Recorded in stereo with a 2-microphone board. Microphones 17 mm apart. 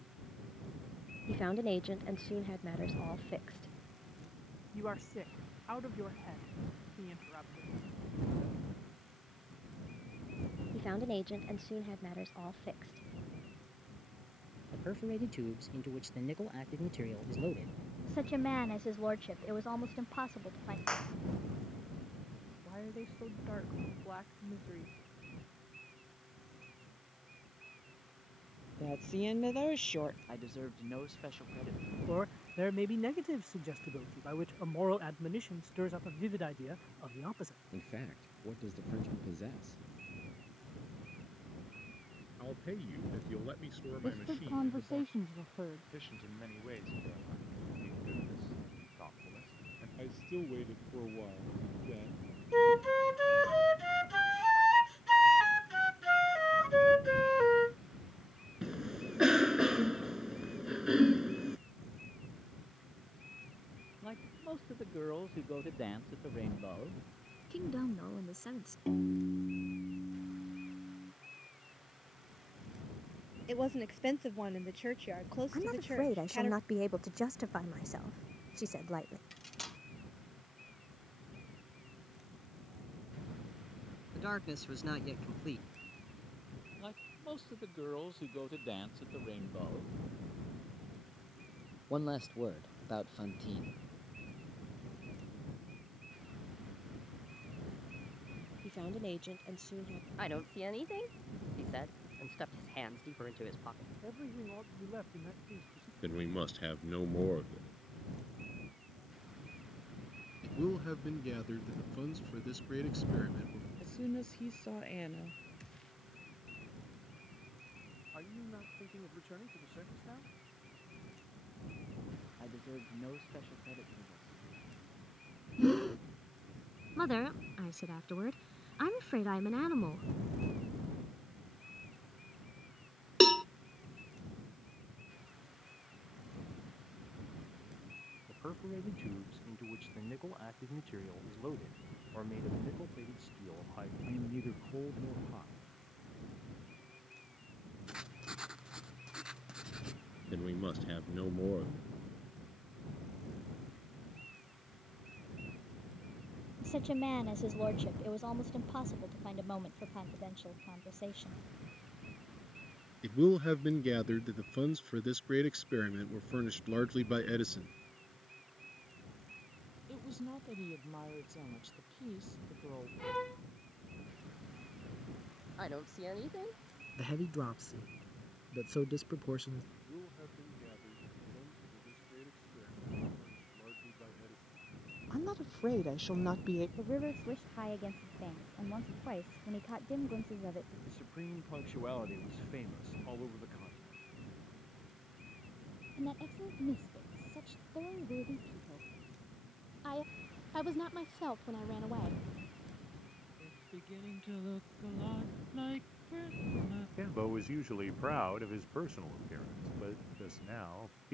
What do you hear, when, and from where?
1.3 s a woman speaking: 60° left (ahead or behind)
4.7 s a woman speaking: 10° right (ahead or behind)
10.7 s a woman speaking: 5° left (ahead or behind)
14.7 s a man speaking: 10° right (ahead or behind)
18.0 s a woman speaking: 80° left
20.9 s a clap: 80° left
22.6 s a woman speaking: 70° left (ahead or behind)
28.8 s a woman speaking: 55° left (ahead or behind)
30.3 s a man speaking: 35° right (ahead or behind)
32.1 s a man speaking: 55° right (ahead or behind)
37.7 s a man speaking: 15° left (ahead or behind)
42.4 s a man speaking: 10° left (ahead or behind)
44.0 s a woman speaking: 10° right (ahead or behind)
45.9 s a man speaking: centre (ahead or behind)
50.0 s a man speaking: 15° left (ahead or behind)
52.5 s a flute: 15° right (ahead or behind)
58.6 s a cough: 40° right (ahead or behind)
64.0 s a man speaking: 65° left (ahead or behind)
67.5 s a woman speaking: 30° left (ahead or behind)
68.9 s a piano: 35° left (ahead or behind)
73.5 s a woman speaking: centre (ahead or behind)
75.5 s a woman speaking: 30° right (ahead or behind)
79.3 s cutlery clinking: 15° left (ahead or behind)
84.2 s a man speaking: 5° right (ahead or behind)
86.8 s a man speaking: 25° left (ahead or behind)
91.9 s a man speaking: 15° left (ahead or behind)
98.6 s a woman speaking: 35° left (ahead or behind)
100.2 s a woman speaking: 65° left (ahead or behind)
104.0 s a man speaking: 70° right (ahead or behind)
106.0 s a man speaking: centre (ahead or behind)
110.4 s a man speaking: 10° left (ahead or behind)
113.8 s a woman speaking: 60° left (ahead or behind)
115.6 s a gunshot: 50° left (ahead or behind)
118.1 s a man speaking: 20° right (ahead or behind)
122.4 s a man speaking: 50° left (ahead or behind)
125.6 s a whoosh: 10° left (ahead or behind)
127.0 s a woman speaking: 5° right (ahead or behind)
133.2 s a cowbell: 15° left (ahead or behind)
138.3 s a man speaking: 15° right (ahead or behind)
144.1 s a man speaking: 70° left (ahead or behind)
147.9 s writing: 75° right (ahead or behind)
150.3 s a man speaking: 10° left (ahead or behind)
156.6 s a woman speaking: 35° left (ahead or behind)
163.0 s a man speaking: 45° right (ahead or behind)
169.9 s a woman speaking: 20° right (ahead or behind)
173.0 s a violin: 45° left (ahead or behind)
175.6 s a woman speaking: 20° right (ahead or behind)
177.0 s a man speaking: 20° right (ahead or behind)
179.7 s a man speaking: 80° left
185.1 s a woman speaking: 5° right (ahead or behind)
186.8 s a woman speaking: 65° left (ahead or behind)
190.9 s a man speaking: 60° left (ahead or behind)
196.0 s a woman speaking: 45° left (ahead or behind)
199.8 s a woman speaking: 30° left (ahead or behind)
203.4 s singing: 25° right (ahead or behind)
207.0 s a man speaking: 80° right